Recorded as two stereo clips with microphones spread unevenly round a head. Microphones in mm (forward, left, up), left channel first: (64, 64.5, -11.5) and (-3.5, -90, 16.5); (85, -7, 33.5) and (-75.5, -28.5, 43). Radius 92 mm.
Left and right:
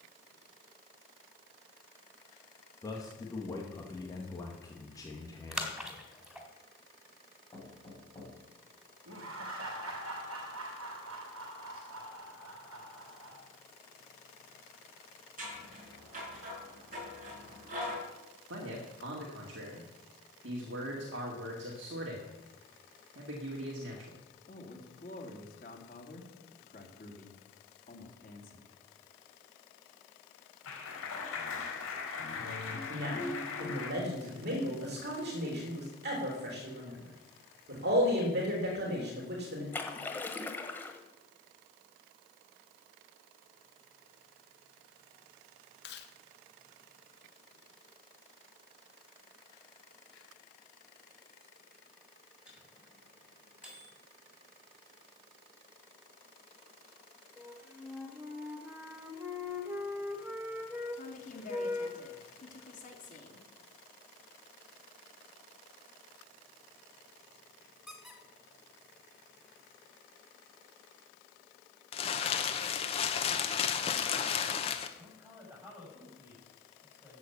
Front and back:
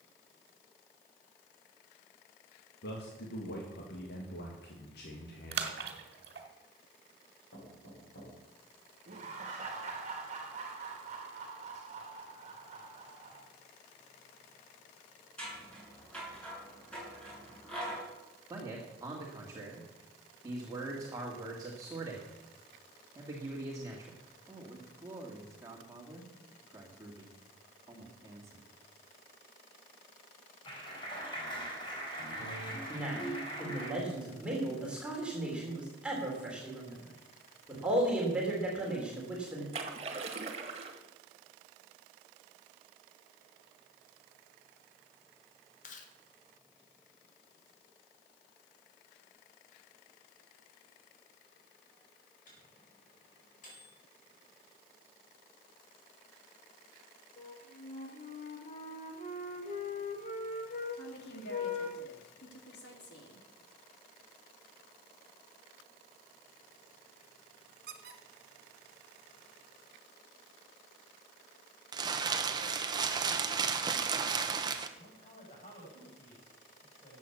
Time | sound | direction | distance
2.8 | a man speaking | straight ahead | 2 m
5.5 | a splash | 165° left | 1.8 m
7.5 | knocking | straight ahead | 6 m
9.1 | laughter | 125° right | 2 m
15.4 | scissors | 75° right | 7.5 m
18.5 | a man speaking | 100° right | 2 m
24.5 | a man speaking | 115° left | 2.5 m
30.6 | a clap | 70° left | 5 m
32.9 | a man speaking | 90° right | 3.5 m
39.7 | a splash | 155° left | 1.2 m
45.8 | chewing | 50° left | 1.3 m
52.5 | a microwave | 35° right | 7.5 m
57.4 | a flute | 35° right | 1.9 m
60.9 | a woman speaking | 25° left | 3 m
67.9 | a squeak | 165° left | 1.8 m
71.9 | crumpling | 120° left | 0.9 m
75.0 | a man speaking | 40° right | 8.5 m